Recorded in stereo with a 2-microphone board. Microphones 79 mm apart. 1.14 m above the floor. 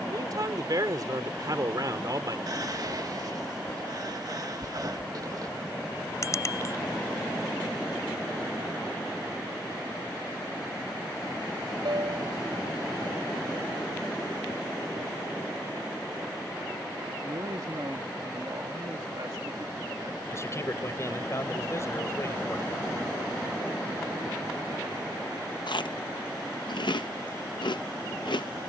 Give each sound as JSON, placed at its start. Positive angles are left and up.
{"t": 0.1, "sound": "a man speaking", "side_deg": -50}
{"t": 2.5, "sound": "whispering", "side_deg": -50}
{"t": 6.2, "sound": "a bicycle bell", "side_deg": 40}
{"t": 11.8, "sound": "a piano", "side_deg": -70}
{"t": 17.2, "sound": "a woman speaking", "side_deg": -50}
{"t": 20.3, "sound": "a man speaking", "side_deg": 35}
{"t": 25.7, "sound": "chewing", "side_deg": 70}